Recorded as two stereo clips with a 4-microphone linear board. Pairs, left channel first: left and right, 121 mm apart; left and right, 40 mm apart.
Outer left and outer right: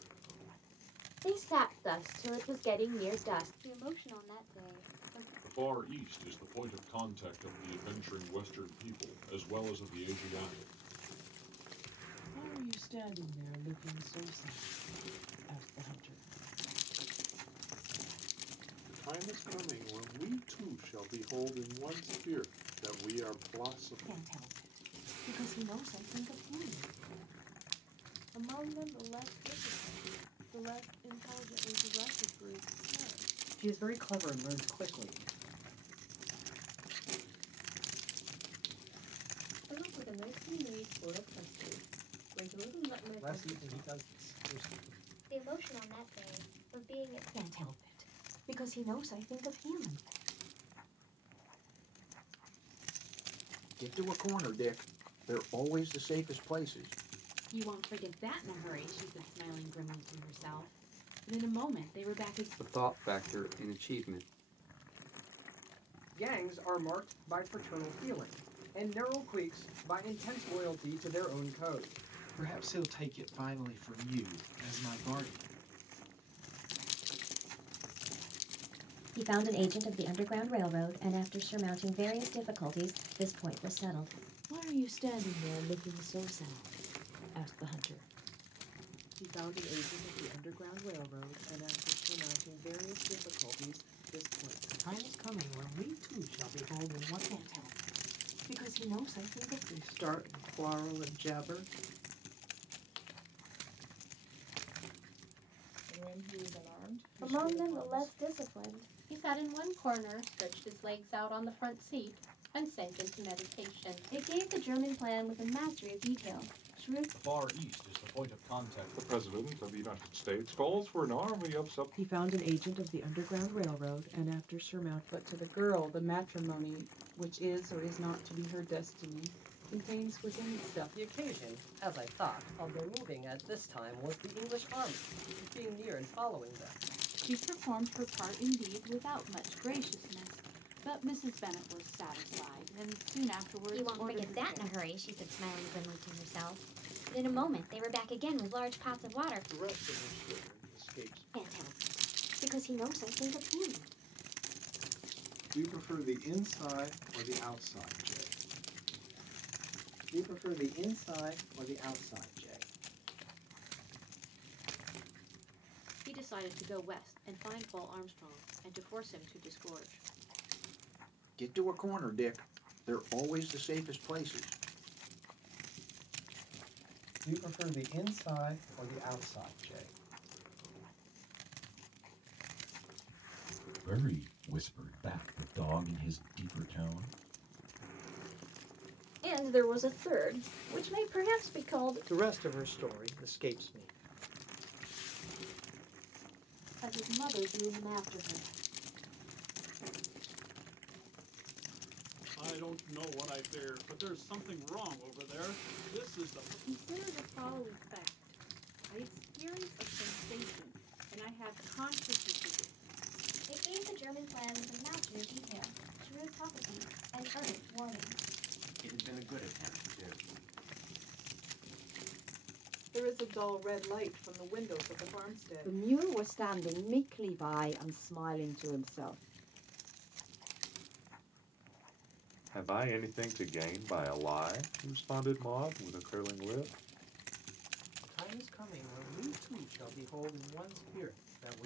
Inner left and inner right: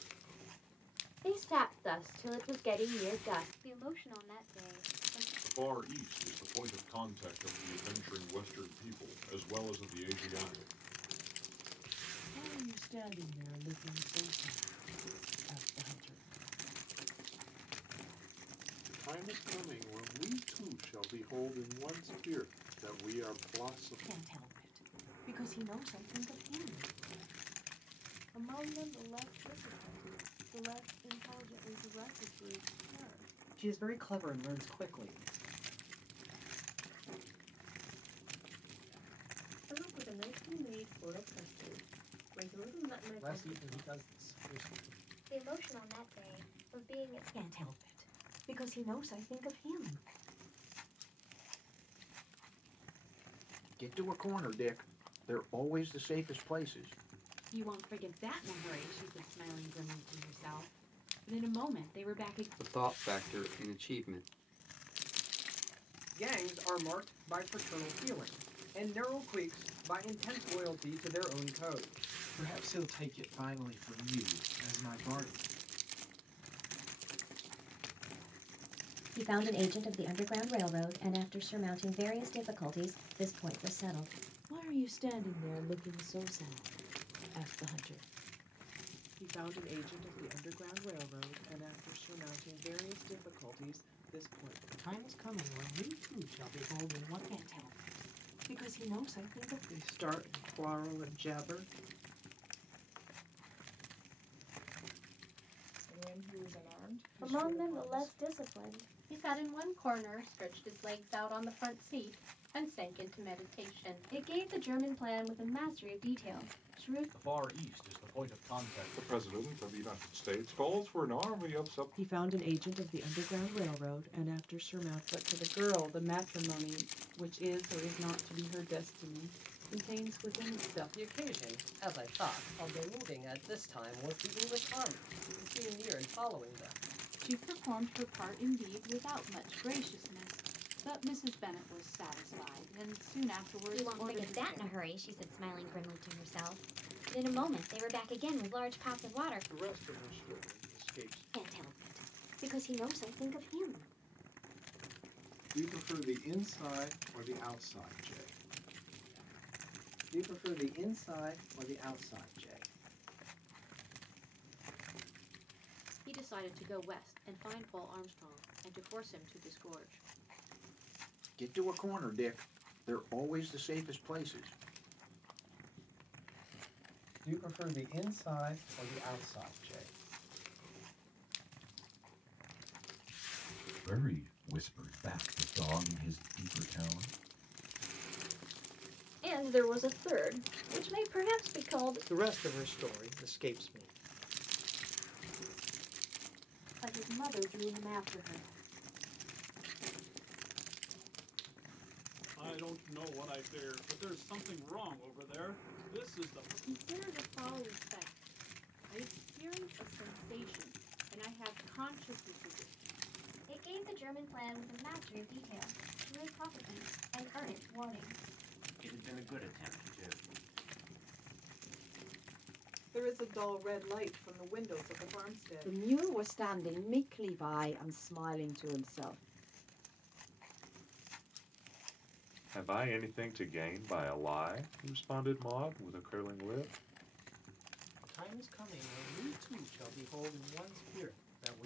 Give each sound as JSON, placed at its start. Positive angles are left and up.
{"t": 1.2, "sound": "a woman speaking", "side_deg": 30, "distance_m": 1.3}
{"t": 3.6, "sound": "a woman speaking", "side_deg": 35, "distance_m": 0.9}
{"t": 5.4, "sound": "a man speaking", "side_deg": 55, "distance_m": 1.6}
{"t": 12.3, "sound": "a woman speaking", "side_deg": 45, "distance_m": 1.8}
{"t": 18.9, "sound": "a man speaking", "side_deg": -5, "distance_m": 1.0}
{"t": 24.1, "sound": "a woman speaking", "side_deg": -25, "distance_m": 0.9}
{"t": 28.3, "sound": "a woman speaking", "side_deg": 10, "distance_m": 1.3}
{"t": 33.6, "sound": "a man speaking", "side_deg": 15, "distance_m": 1.0}
{"t": 39.7, "sound": "a woman speaking", "side_deg": 45, "distance_m": 1.5}
{"t": 43.2, "sound": "a man speaking", "side_deg": 25, "distance_m": 1.7}
{"t": 45.3, "sound": "a woman speaking", "side_deg": 65, "distance_m": 1.8}
{"t": 47.3, "sound": "a woman speaking", "side_deg": 35, "distance_m": 1.5}
{"t": 53.8, "sound": "a man speaking", "side_deg": 35, "distance_m": 0.9}
{"t": 57.5, "sound": "a woman speaking", "side_deg": 35, "distance_m": 1.2}
{"t": 62.6, "sound": "a man speaking", "side_deg": 20, "distance_m": 0.8}
{"t": 66.2, "sound": "a man speaking", "side_deg": 30, "distance_m": 1.2}
{"t": 72.4, "sound": "a man speaking", "side_deg": 0, "distance_m": 1.6}
{"t": 79.2, "sound": "a woman speaking", "side_deg": -10, "distance_m": 1.0}
{"t": 84.5, "sound": "a woman speaking", "side_deg": 0, "distance_m": 0.7}
{"t": 89.2, "sound": "a woman speaking", "side_deg": 25, "distance_m": 0.8}
{"t": 94.7, "sound": "a man speaking", "side_deg": -10, "distance_m": 1.0}
{"t": 97.3, "sound": "a woman speaking", "side_deg": 10, "distance_m": 1.3}
{"t": 99.7, "sound": "a woman speaking", "side_deg": 15, "distance_m": 1.2}
{"t": 105.9, "sound": "a woman speaking", "side_deg": -15, "distance_m": 1.6}
{"t": 107.2, "sound": "a woman speaking", "side_deg": -20, "distance_m": 0.8}
{"t": 109.1, "sound": "a woman speaking", "side_deg": 45, "distance_m": 1.9}
{"t": 114.1, "sound": "a woman speaking", "side_deg": 10, "distance_m": 1.8}
{"t": 117.1, "sound": "a man speaking", "side_deg": 50, "distance_m": 2.0}
{"t": 119.0, "sound": "a man speaking", "side_deg": -10, "distance_m": 1.0}
{"t": 122.0, "sound": "a woman speaking", "side_deg": -15, "distance_m": 0.9}
{"t": 125.1, "sound": "a woman speaking", "side_deg": 20, "distance_m": 1.2}
{"t": 130.9, "sound": "a man speaking", "side_deg": -15, "distance_m": 0.8}
{"t": 137.2, "sound": "a woman speaking", "side_deg": -15, "distance_m": 0.9}
{"t": 143.7, "sound": "a woman speaking", "side_deg": -5, "distance_m": 0.9}
{"t": 149.5, "sound": "a man speaking", "side_deg": 35, "distance_m": 1.3}
{"t": 151.3, "sound": "a woman speaking", "side_deg": -5, "distance_m": 1.2}
{"t": 155.5, "sound": "a man speaking", "side_deg": 5, "distance_m": 1.4}
{"t": 160.1, "sound": "a man speaking", "side_deg": 10, "distance_m": 1.5}
{"t": 166.1, "sound": "a woman speaking", "side_deg": 0, "distance_m": 1.0}
{"t": 171.4, "sound": "a man speaking", "side_deg": 5, "distance_m": 0.9}
{"t": 177.2, "sound": "a man speaking", "side_deg": 55, "distance_m": 2.0}
{"t": 183.8, "sound": "a man speaking", "side_deg": 45, "distance_m": 1.8}
{"t": 189.2, "sound": "a woman speaking", "side_deg": -25, "distance_m": 1.1}
{"t": 192.1, "sound": "a man speaking", "side_deg": -20, "distance_m": 0.7}
{"t": 196.8, "sound": "a woman speaking", "side_deg": -40, "distance_m": 1.1}
{"t": 202.4, "sound": "a man speaking", "side_deg": 0, "distance_m": 1.1}
{"t": 206.7, "sound": "a woman speaking", "side_deg": -10, "distance_m": 1.0}
{"t": 213.5, "sound": "a woman speaking", "side_deg": 60, "distance_m": 2.0}
{"t": 218.8, "sound": "a man speaking", "side_deg": -20, "distance_m": 1.1}
{"t": 222.9, "sound": "a woman speaking", "side_deg": 5, "distance_m": 1.5}
{"t": 225.6, "sound": "a woman speaking", "side_deg": 10, "distance_m": 0.7}
{"t": 232.5, "sound": "a man speaking", "side_deg": 25, "distance_m": 0.8}
{"t": 238.0, "sound": "a man speaking", "side_deg": 20, "distance_m": 1.7}